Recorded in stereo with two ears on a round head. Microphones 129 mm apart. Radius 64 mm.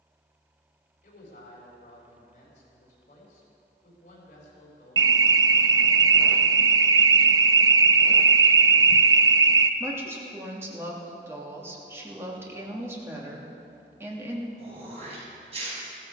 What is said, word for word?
It was I that brought him thence to this place, with one vessel of gold and Much as Florence loved dolls, she loved animals better, and in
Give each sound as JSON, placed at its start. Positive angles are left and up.
{"t": 1.0, "sound": "a man speaking", "side_deg": 60, "distance_m": 4.5}
{"t": 5.0, "sound": "an alarm", "side_deg": -30, "distance_m": 0.6}
{"t": 9.8, "sound": "a woman speaking", "side_deg": -15, "distance_m": 2.0}
{"t": 14.6, "sound": "throat clearing", "side_deg": -45, "distance_m": 6.0}